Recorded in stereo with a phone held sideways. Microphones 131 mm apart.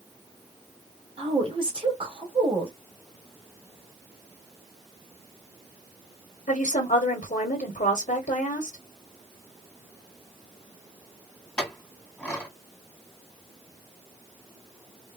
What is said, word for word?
Oh, it was too cold. Have you some other employment in prospect, I asked.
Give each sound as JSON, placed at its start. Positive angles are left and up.
{"t": 1.2, "sound": "a woman speaking", "side_deg": -40, "distance_m": 1.8}
{"t": 6.5, "sound": "a woman speaking", "side_deg": 75, "distance_m": 1.1}
{"t": 11.6, "sound": "a clink", "side_deg": 10, "distance_m": 1.4}